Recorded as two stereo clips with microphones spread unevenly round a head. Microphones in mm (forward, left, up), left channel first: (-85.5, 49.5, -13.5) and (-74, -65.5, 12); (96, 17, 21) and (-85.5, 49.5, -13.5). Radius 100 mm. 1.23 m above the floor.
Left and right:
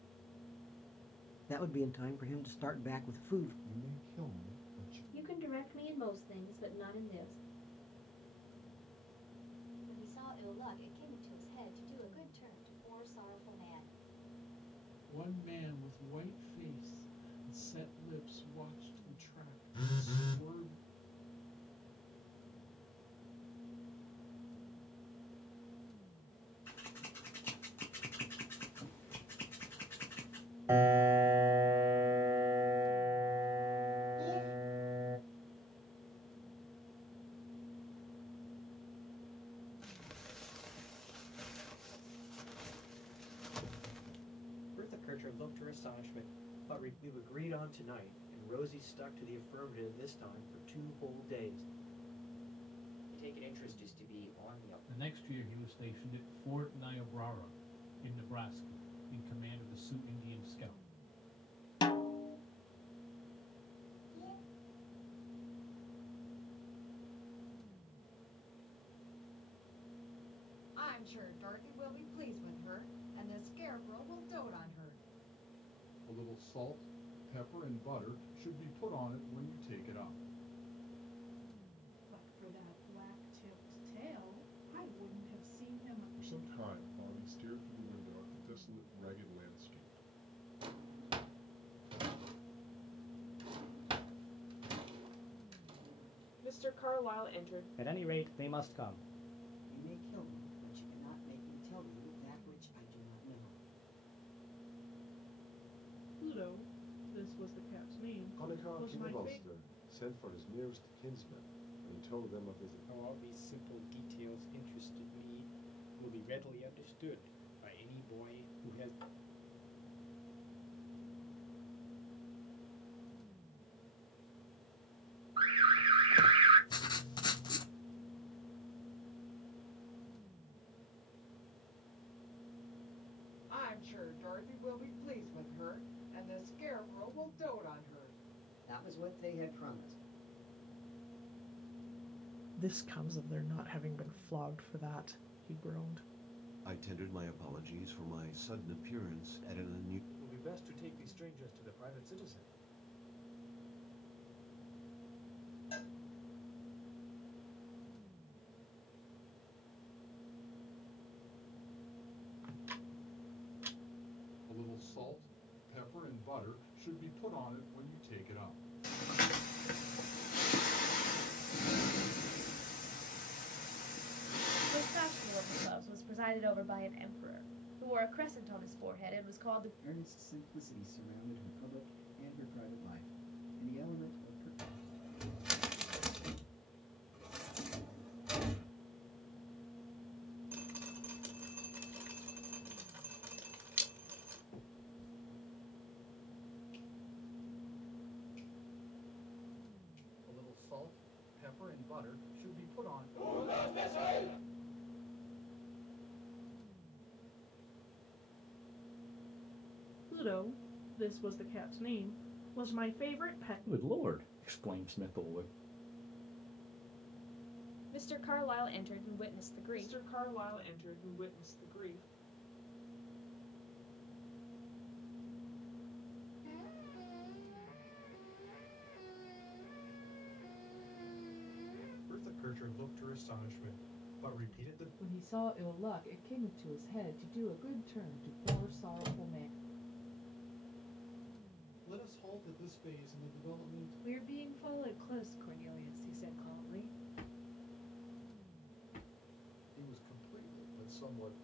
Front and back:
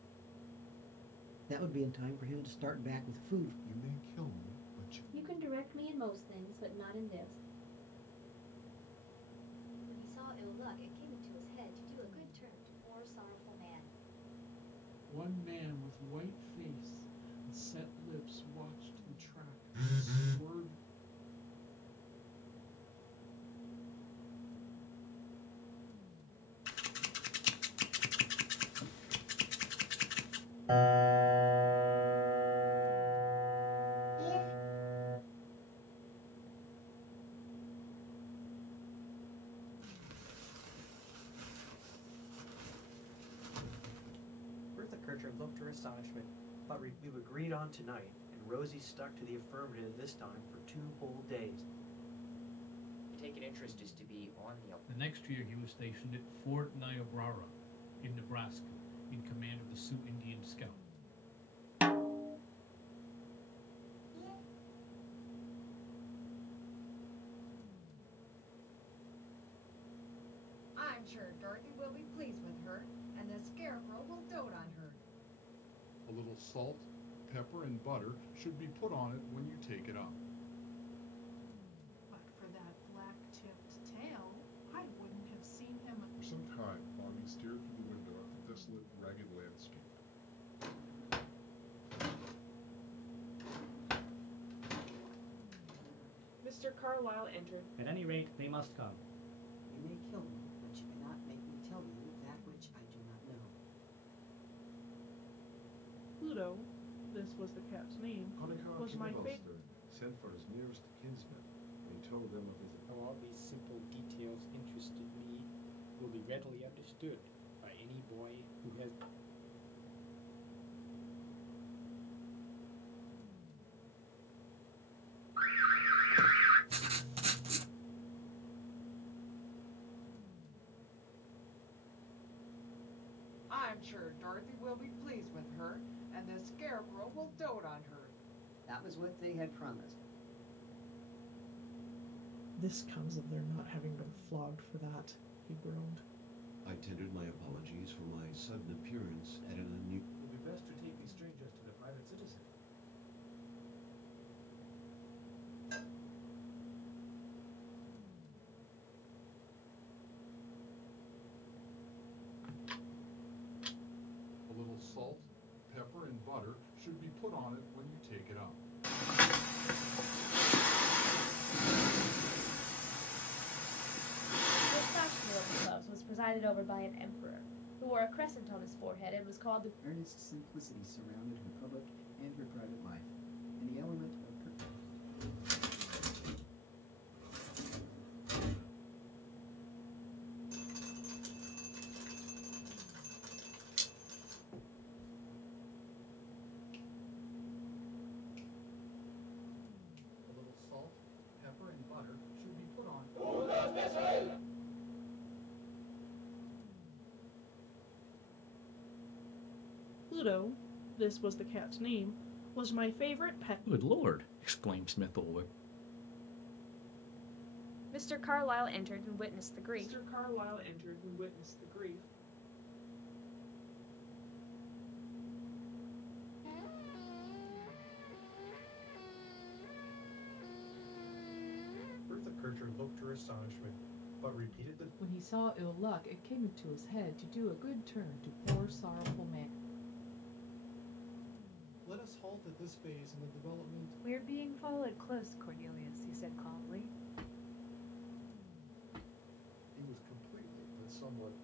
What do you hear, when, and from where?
1.5 s a man speaking: 150° left, 0.8 m
3.6 s a man speaking: 15° right, 1.2 m
5.1 s a woman speaking: 110° left, 2 m
9.9 s a woman speaking: 135° left, 3 m
15.1 s a woman speaking: 115° left, 3 m
19.7 s a phone buzzing: 145° left, 1.4 m
26.7 s scissors: 15° left, 0.6 m
30.7 s a piano: 115° right, 1.2 m
34.2 s a child speaking: 45° right, 0.7 m
39.8 s crumpling: 175° right, 1.0 m
44.8 s a man speaking: 100° left, 1.5 m
47.0 s a man speaking: 80° left, 2.5 m
53.1 s a man speaking: 80° left, 1.9 m
54.9 s a man speaking: 35° left, 1.3 m
61.8 s a snare drum: 75° left, 0.5 m
64.1 s a child speaking: 75° left, 2.5 m
70.8 s a woman speaking: 135° left, 3.5 m
76.1 s a man speaking: 40° left, 0.9 m
82.1 s a woman speaking: 30° right, 1.1 m
86.2 s a man speaking: 55° right, 0.8 m
90.6 s a drawer: 85° right, 0.7 m
96.4 s a woman speaking: 120° left, 2 m
97.8 s a man speaking: 160° left, 0.6 m
99.7 s a man speaking: 85° left, 1.8 m
106.2 s a woman speaking: 75° left, 0.6 m
108.4 s a man speaking: 145° left, 1.5 m
112.9 s a man speaking: 110° left, 0.9 m
119.0 s tapping: 150° left, 2.5 m
125.4 s an alarm: 120° right, 0.7 m
126.7 s writing: 125° left, 0.6 m
133.5 s a woman speaking: 80° left, 1.5 m
138.7 s a man speaking: 85° left, 3 m
142.6 s a woman speaking: 170° right, 0.6 m
146.7 s a man speaking: 155° right, 0.9 m
150.1 s a man speaking: 170° right, 1.7 m
155.7 s a cowbell: 130° left, 3.5 m
162.4 s ticking: 95° right, 0.6 m
164.5 s a man speaking: 115° left, 2 m
168.8 s breathing: 70° left, 1.1 m
174.7 s a woman speaking: 70° right, 0.7 m
179.8 s a man speaking: 65° left, 1.9 m
184.6 s a cupboard door: 160° right, 1.7 m
190.5 s dripping: 155° right, 1.8 m
194.5 s a finger snap: 70° left, 2 m
200.3 s a man speaking: 160° right, 1.8 m
203.2 s a shout: 115° left, 3 m
210.1 s a woman speaking: 45° left, 0.7 m
213.7 s a man speaking: 5° right, 0.6 m
217.9 s a woman speaking: 90° left, 0.6 m
219.7 s a woman speaking: 120° left, 2.5 m
226.4 s a squeak: 50° left, 1.0 m
232.1 s a man speaking: 110° left, 3 m
235.0 s a woman speaking: 30° left, 0.7 m
238.5 s a door slam: 135° right, 1.1 m
241.8 s a man speaking: 65° left, 1.5 m
244.0 s a woman speaking: 70° left, 0.9 m
247.2 s a drawer: 100° left, 1.5 m
249.8 s a man speaking: 130° left, 2.5 m